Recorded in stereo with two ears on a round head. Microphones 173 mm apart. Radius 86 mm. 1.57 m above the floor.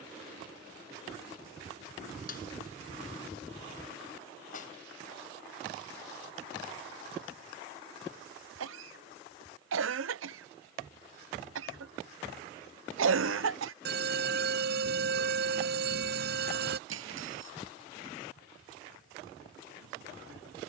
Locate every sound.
2.3 s a snare drum: 50° left (ahead or behind)
4.5 s a snare drum: 45° left (ahead or behind)
8.6 s a cough: 80° right
13.8 s an alarm: 60° right (ahead or behind)
16.9 s cutlery clinking: 80° right